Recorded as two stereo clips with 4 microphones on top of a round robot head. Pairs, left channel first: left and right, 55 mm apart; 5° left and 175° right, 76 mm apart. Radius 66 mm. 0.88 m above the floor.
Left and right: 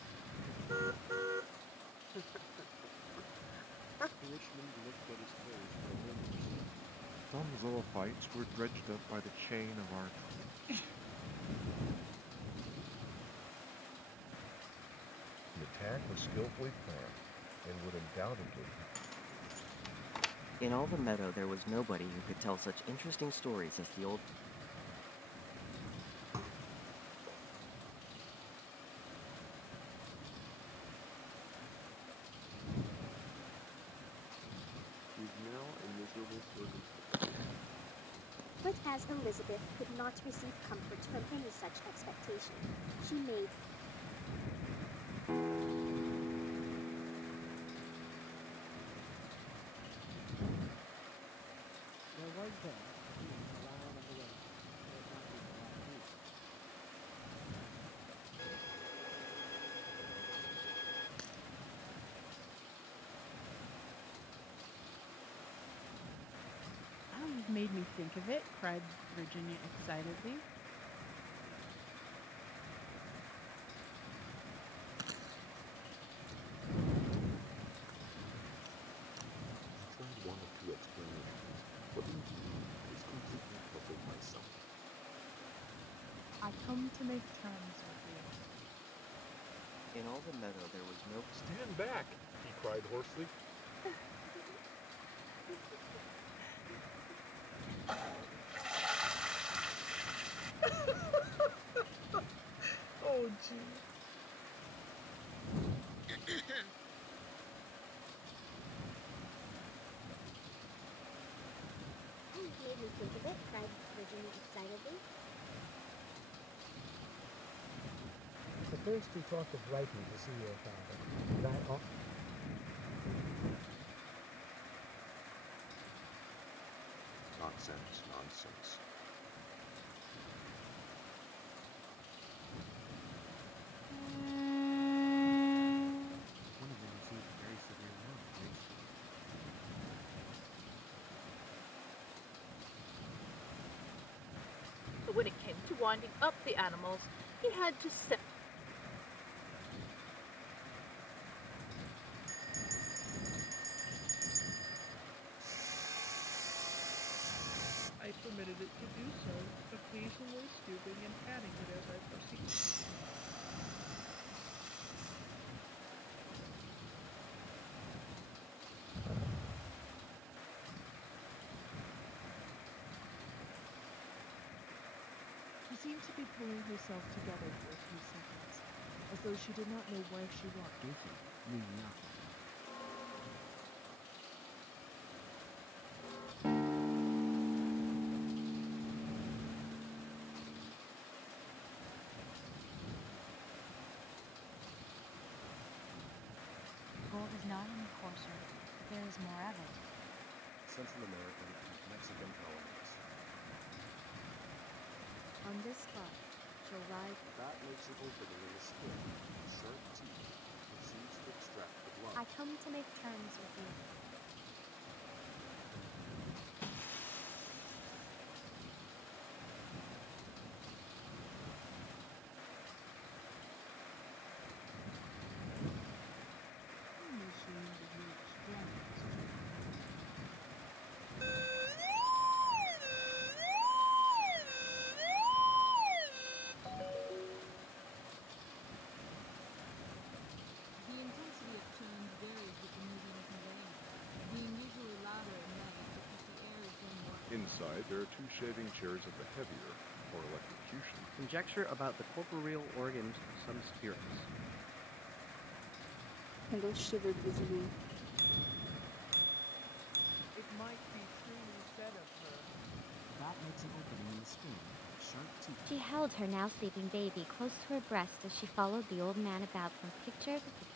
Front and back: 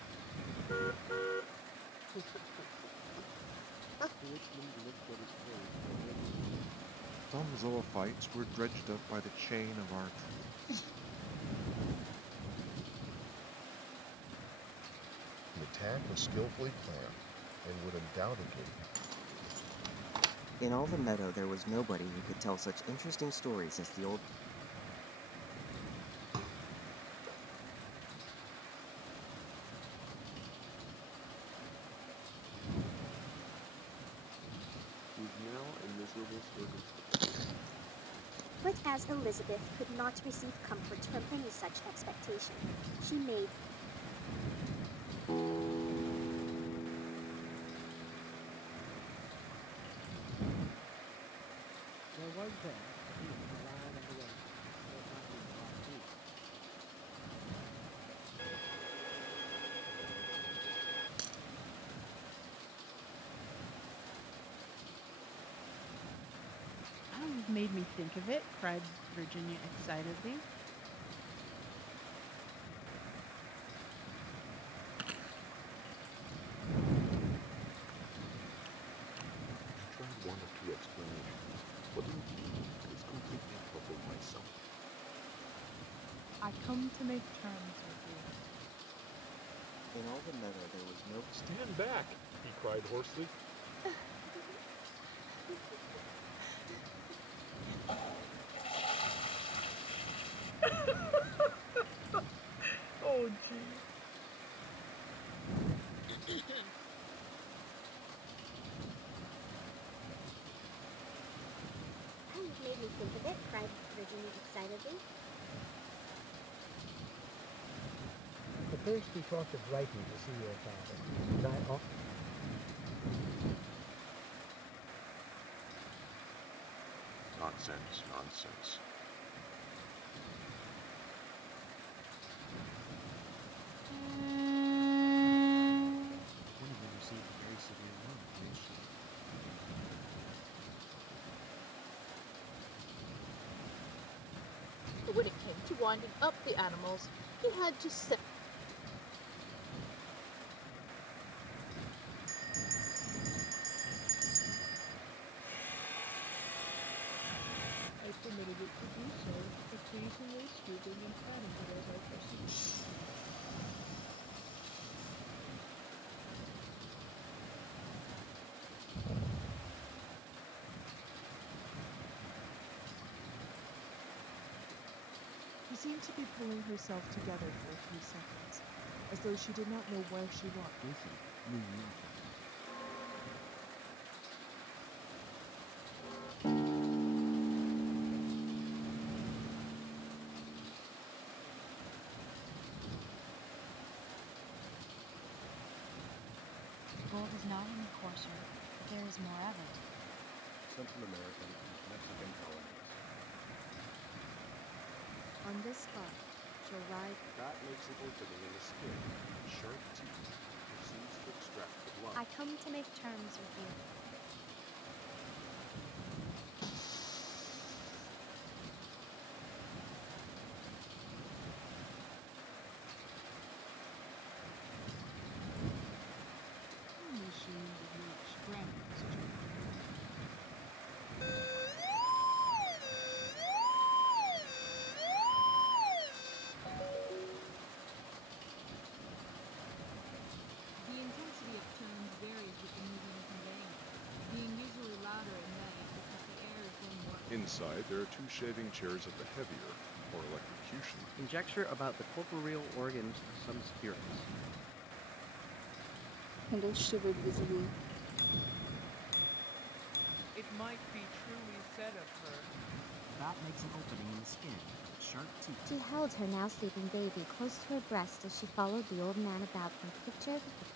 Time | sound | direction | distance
0.7 | a car horn | 65° right | ?
2.1 | laughter | 30° left | ?
4.2 | a man speaking | 20° left | ?
7.3 | a man speaking | 130° right | ?
10.4 | a sneeze | 40° right | ?
15.6 | a man speaking | 155° left | ?
18.9 | keys jangling | 175° left | ?
20.6 | a man speaking | 40° left | ?
26.3 | dishes clattering | 135° right | ?
35.2 | a man speaking | 95° right | ?
37.1 | chewing | 155° right | ?
38.6 | a woman speaking | 135° left | ?
45.3 | a guitar | 40° right | ?
52.2 | a man speaking | 70° left | ?
58.4 | a violin | 65° left | ?
61.2 | a dropped coin | 170° left | ?
67.1 | a woman speaking | 65° left | ?
75.0 | chewing | 100° right | ?
79.8 | a man speaking | 90° right | ?
86.4 | a woman speaking | 115° right | ?
89.9 | a man speaking | 25° left | ?
91.3 | a man speaking | straight behind | ?
93.8 | a giggle | 145° left | ?
97.9 | a toilet flushing | 15° right | ?
100.6 | a giggle | 65° left | ?
106.1 | throat clearing | 5° right | ?
112.3 | a woman speaking | 125° left | ?
118.7 | a man speaking | 75° right | ?
127.3 | a man speaking | 110° left | ?
133.9 | a violin | 155° left | ?
136.6 | a man speaking | 145° right | ?
145.1 | a woman speaking | 35° left | ?
152.3 | a bell | 125° right | ?
155.4 | hammering | 65° right | ?
158.0 | a woman speaking | 25° right | ?
162.5 | breathing | 15° right | ?
175.7 | a woman speaking | 165° left | ?
180.8 | a man speaking | 30° right | ?
182.6 | a bell | 55° left | ?
186.4 | a guitar | 40° right | ?
197.1 | a woman speaking | 175° left | ?
200.6 | a man speaking | 65° right | ?
205.4 | a woman speaking | 110° right | ?
207.3 | a man speaking | 90° right | ?
212.2 | a woman speaking | 90° right | ?
216.6 | breaking glass | 35° left | ?
227.0 | a woman speaking | 95° left | ?
231.2 | a siren | 50° right | ?
236.7 | a ringtone | 20° left | ?
240.8 | a woman speaking | 120° right | ?
247.3 | a man speaking | 90° right | ?
251.2 | a man speaking | 60° right | ?
256.5 | a woman speaking | 175° right | ?
258.2 | a bicycle bell | 55° right | ?
260.4 | a woman speaking | 95° left | ?
263.1 | a man speaking | 125° left | ?
265.7 | a woman speaking | 30° right | ?